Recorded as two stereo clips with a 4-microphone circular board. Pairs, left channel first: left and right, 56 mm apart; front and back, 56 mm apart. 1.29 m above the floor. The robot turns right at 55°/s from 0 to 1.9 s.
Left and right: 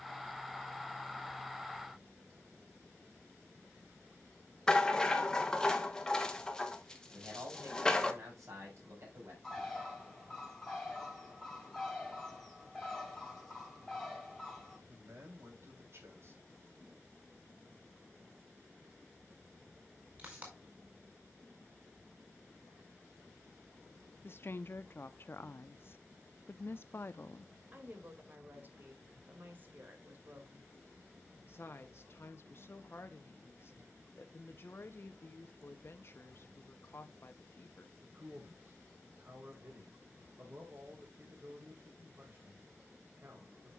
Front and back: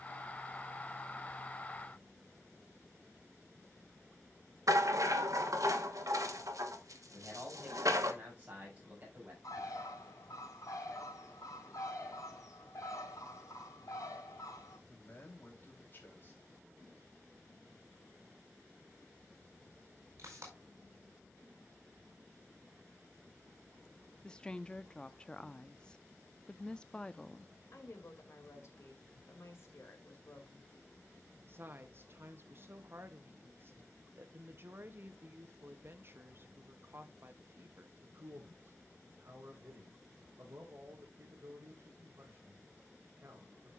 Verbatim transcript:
We had all taken a turn outside to look at the weather. The man went to the chest. The stranger dropped her eyes. But Miss Bydel... I may look at my recipe, but my spirit was broken. Besides, times were so hard in the East that the majority of the youthful adventurers who were caught by the fever... The coolness, the power of hitting, above all the capability of taking punishment, count for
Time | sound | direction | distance
4.7 | a rattle | 170° left | 1.1 m
7.1 | a man speaking | 120° right | 6.5 m
9.4 | a bird | 10° left | 4 m
14.9 | a man speaking | 55° right | 3 m
20.2 | a pop | 145° right | 5 m
24.2 | a woman speaking | 70° left | 0.6 m
27.7 | a woman speaking | 40° right | 2 m
31.5 | a woman speaking | 130° left | 0.7 m
38.0 | a man speaking | 140° right | 2 m